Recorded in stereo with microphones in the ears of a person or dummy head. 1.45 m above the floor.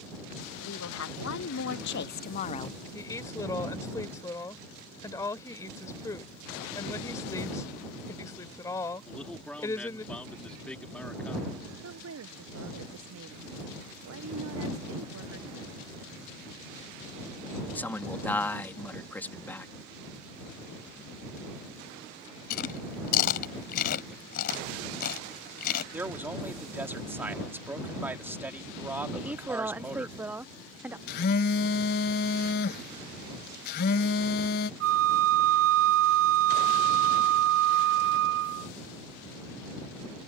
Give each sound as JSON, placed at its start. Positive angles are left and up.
{"t": 0.6, "sound": "a woman speaking", "side_deg": 85}
{"t": 2.9, "sound": "a woman speaking", "side_deg": 15}
{"t": 9.1, "sound": "a man speaking", "side_deg": 5}
{"t": 11.8, "sound": "a woman speaking", "side_deg": -85}
{"t": 17.8, "sound": "a man speaking", "side_deg": 10}
{"t": 22.5, "sound": "chewing", "side_deg": 50}
{"t": 25.9, "sound": "a man speaking", "side_deg": -10}
{"t": 29.1, "sound": "a woman speaking", "side_deg": -10}
{"t": 31.1, "sound": "a phone buzzing", "side_deg": 50}
{"t": 34.8, "sound": "a flute", "side_deg": -75}